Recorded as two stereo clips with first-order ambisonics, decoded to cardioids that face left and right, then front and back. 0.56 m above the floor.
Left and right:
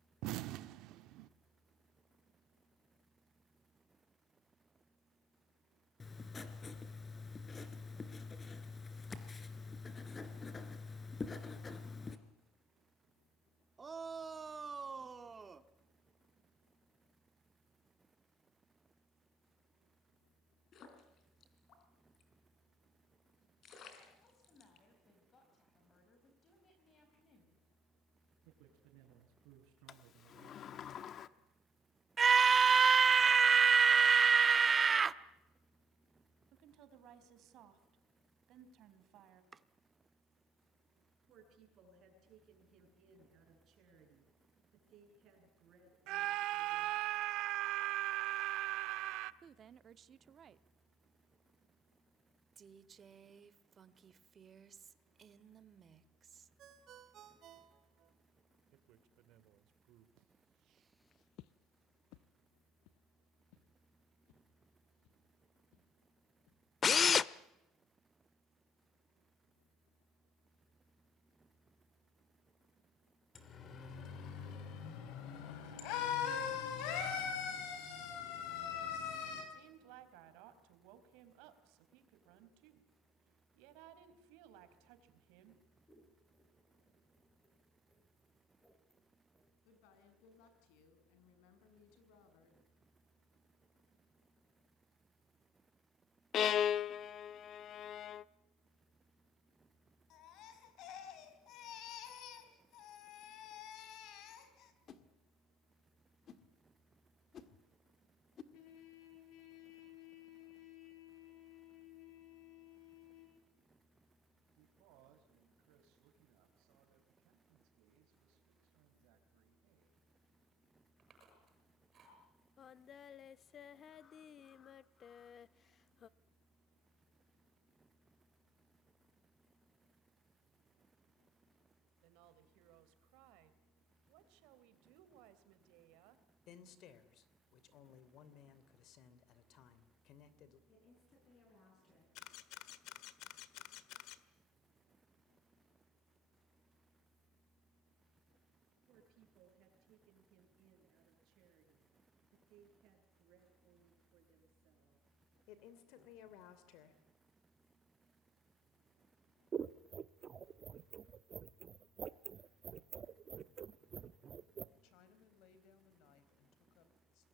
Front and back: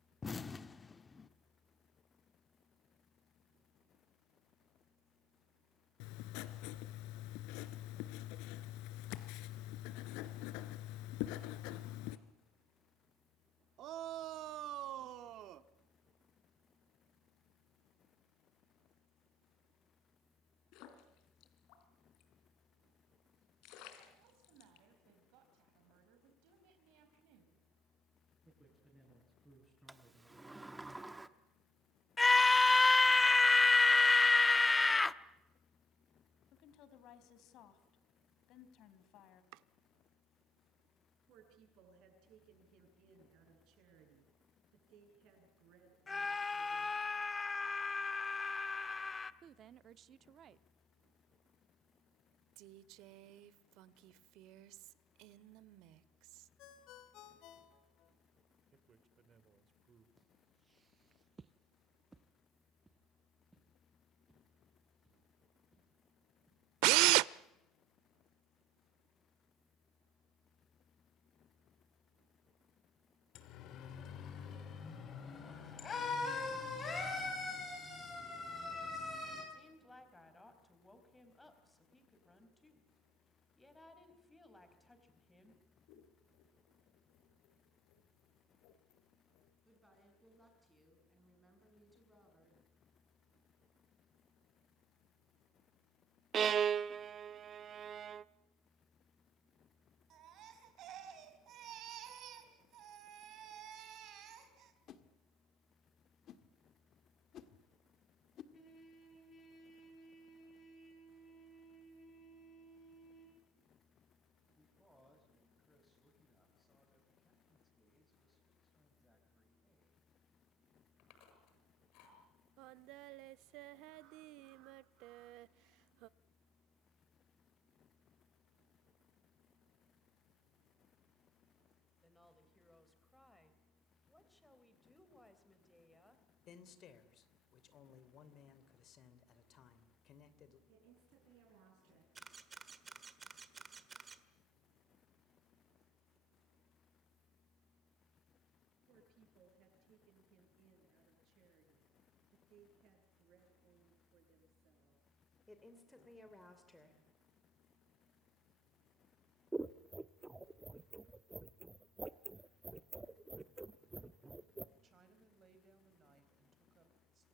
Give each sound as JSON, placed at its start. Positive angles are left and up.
{"t": 0.2, "sound": "an explosion", "azimuth_deg": -75, "distance_m": 0.9}
{"t": 6.0, "sound": "writing", "azimuth_deg": 15, "distance_m": 1.8}
{"t": 13.8, "sound": "a shout", "azimuth_deg": -155, "distance_m": 0.9}
{"t": 20.7, "sound": "a splash", "azimuth_deg": 30, "distance_m": 4.0}
{"t": 24.2, "sound": "a woman speaking", "azimuth_deg": 160, "distance_m": 4.0}
{"t": 28.4, "sound": "a man speaking", "azimuth_deg": -95, "distance_m": 5.5}
{"t": 29.9, "sound": "a sliding door", "azimuth_deg": 105, "distance_m": 1.0}
{"t": 32.2, "sound": "a scream", "azimuth_deg": -65, "distance_m": 0.7}
{"t": 36.5, "sound": "a woman speaking", "azimuth_deg": -45, "distance_m": 3.0}
{"t": 39.5, "sound": "chopping", "azimuth_deg": -165, "distance_m": 0.6}
{"t": 41.3, "sound": "a woman speaking", "azimuth_deg": -145, "distance_m": 8.5}
{"t": 46.1, "sound": "a scream", "azimuth_deg": -75, "distance_m": 1.1}
{"t": 49.4, "sound": "a woman speaking", "azimuth_deg": -140, "distance_m": 0.8}
{"t": 52.5, "sound": "a woman speaking", "azimuth_deg": -155, "distance_m": 1.5}
{"t": 56.6, "sound": "a ringtone", "azimuth_deg": -40, "distance_m": 2.5}
{"t": 58.7, "sound": "a man speaking", "azimuth_deg": -120, "distance_m": 2.0}
{"t": 60.2, "sound": "footsteps", "azimuth_deg": -95, "distance_m": 1.4}
{"t": 66.8, "sound": "a drill", "azimuth_deg": 160, "distance_m": 0.5}
{"t": 73.3, "sound": "a siren", "azimuth_deg": 25, "distance_m": 3.0}
{"t": 79.5, "sound": "a woman speaking", "azimuth_deg": -85, "distance_m": 4.0}
{"t": 85.9, "sound": "scissors", "azimuth_deg": 5, "distance_m": 9.0}
{"t": 89.7, "sound": "a woman speaking", "azimuth_deg": 95, "distance_m": 6.5}
{"t": 96.3, "sound": "a violin", "azimuth_deg": 130, "distance_m": 0.5}
{"t": 100.1, "sound": "a baby crying", "azimuth_deg": 135, "distance_m": 3.5}
{"t": 104.9, "sound": "a whoosh", "azimuth_deg": 40, "distance_m": 1.8}
{"t": 108.5, "sound": "a trumpet", "azimuth_deg": 70, "distance_m": 7.0}
{"t": 114.6, "sound": "a man speaking", "azimuth_deg": -90, "distance_m": 4.5}
{"t": 121.0, "sound": "chewing", "azimuth_deg": -25, "distance_m": 7.5}
{"t": 122.6, "sound": "singing", "azimuth_deg": 150, "distance_m": 0.6}
{"t": 132.0, "sound": "a woman speaking", "azimuth_deg": -90, "distance_m": 3.0}
{"t": 136.5, "sound": "a man speaking", "azimuth_deg": 50, "distance_m": 2.5}
{"t": 140.7, "sound": "a woman speaking", "azimuth_deg": 155, "distance_m": 6.5}
{"t": 142.2, "sound": "a camera shutter", "azimuth_deg": 110, "distance_m": 1.5}
{"t": 148.9, "sound": "a woman speaking", "azimuth_deg": -130, "distance_m": 8.5}
{"t": 155.5, "sound": "a woman speaking", "azimuth_deg": 85, "distance_m": 2.5}
{"t": 159.5, "sound": "scissors", "azimuth_deg": -110, "distance_m": 0.7}
{"t": 164.8, "sound": "a woman speaking", "azimuth_deg": 115, "distance_m": 4.0}